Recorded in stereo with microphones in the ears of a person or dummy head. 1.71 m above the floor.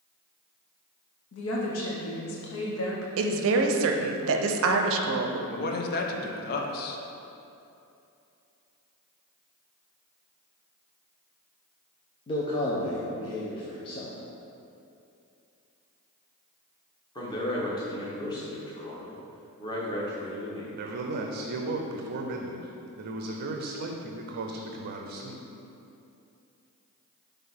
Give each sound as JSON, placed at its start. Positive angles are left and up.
{"t": 1.3, "sound": "a woman speaking", "side_deg": 70, "distance_m": 1.1}
{"t": 3.2, "sound": "a woman speaking", "side_deg": -75, "distance_m": 0.6}
{"t": 5.5, "sound": "a man speaking", "side_deg": 55, "distance_m": 0.8}
{"t": 12.3, "sound": "a man speaking", "side_deg": 30, "distance_m": 0.8}
{"t": 17.1, "sound": "a man speaking", "side_deg": 15, "distance_m": 1.2}
{"t": 20.8, "sound": "a man speaking", "side_deg": -55, "distance_m": 0.5}